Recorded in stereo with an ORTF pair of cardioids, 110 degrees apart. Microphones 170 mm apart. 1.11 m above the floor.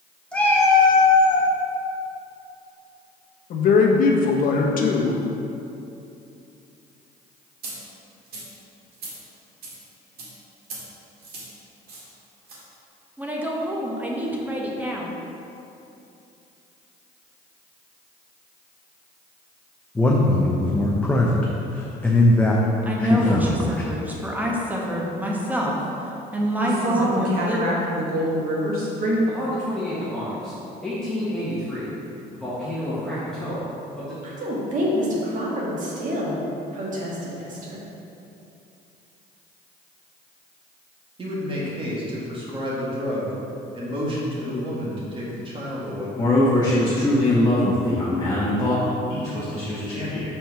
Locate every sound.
0.3 s a cat meowing: 5° left, 1.1 m; by 1.5 s 70° left, 0.8 m
3.5 s a man speaking: 55° left, 1.0 m
7.6 s a dropped coin: 65° right, 1.7 m
13.2 s a woman speaking: 10° right, 1.0 m
19.9 s a man speaking: 10° left, 0.6 m
22.8 s a woman speaking: 10° right, 1.0 m
26.6 s a woman speaking: 65° right, 1.9 m
29.3 s a man speaking: 5° left, 1.6 m
34.2 s a woman speaking: 50° right, 1.8 m
41.2 s a man speaking: 30° right, 1.7 m
46.2 s a man speaking: 25° left, 1.2 m
49.1 s a man speaking: 35° left, 2.0 m